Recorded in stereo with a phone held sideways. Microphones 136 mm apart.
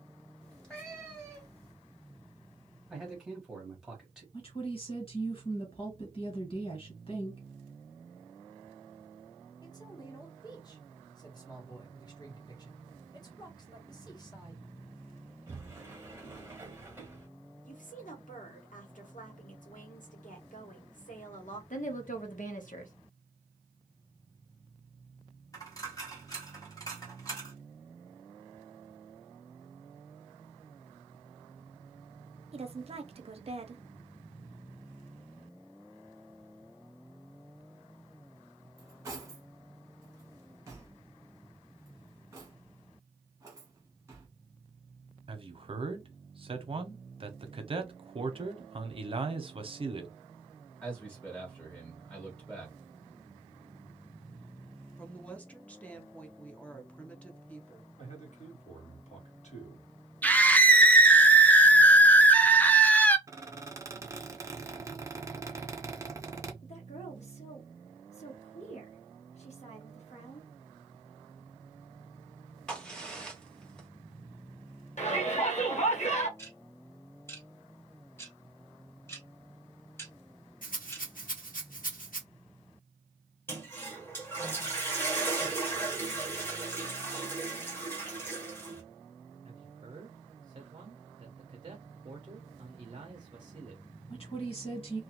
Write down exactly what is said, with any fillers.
I had the camphor in my pocket too. Much what he said to you from the pulpit the other day, I should think. It's only an old beach, said the small boy with extreme conviction. It's rocks like the seaside. You've seen a bird, after flapping its wings to get going, sail along. Then they looked over the banisters. He doesn't like to go to bed. Have you heard, said one, that the cadet quartered on Elias Vassiliev? As we sped after him, I looked back. From the Western standpoint, we are a primitive people. I had a camphor in my pocket too. That girl was so, so queer, she sighed with a frown. Which what he said to you.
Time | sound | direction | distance
0.4 | a cat meowing | 5° left (ahead or behind) | 1.4 m
2.9 | a man speaking | 5° right (ahead or behind) | 1.2 m
4.3 | a woman speaking | 45° left (ahead or behind) | 1.4 m
9.6 | a man speaking | 30° left (ahead or behind) | 1.1 m
15.5 | a sliding door | 15° right (ahead or behind) | 1.3 m
17.6 | a woman speaking | 70° left (ahead or behind) | 1.2 m
21.7 | a woman speaking | 70° left (ahead or behind) | 0.8 m
25.5 | a dropped coin | 25° left (ahead or behind) | 1.3 m
32.5 | a woman speaking | 50° right (ahead or behind) | 0.6 m
38.8 | cutlery clinking | 20° right (ahead or behind) | 1.0 m
45.3 | a man speaking | 40° right (ahead or behind) | 0.6 m
50.8 | a man speaking | 5° left (ahead or behind) | 1.3 m
55.0 | a woman speaking | 10° left (ahead or behind) | 0.6 m
58.0 | a man speaking | 55° left (ahead or behind) | 1.3 m
60.2 | a scream | 10° left (ahead or behind) | 0.5 m
63.3 | a squeak | 20° right (ahead or behind) | 0.6 m
66.6 | a woman speaking | 55° left (ahead or behind) | 1.3 m
72.7 | a crack | 5° left (ahead or behind) | 1.2 m
75.0 | a shout | 55° left (ahead or behind) | 1.1 m
76.4 | ticking | 20° left (ahead or behind) | 1.5 m
80.6 | a rattle | 85° left | 1.0 m
83.5 | a toilet flushing | 15° left (ahead or behind) | 1.4 m
89.5 | a man speaking | 40° right (ahead or behind) | 0.6 m
94.1 | a woman speaking | 45° left (ahead or behind) | 1.3 m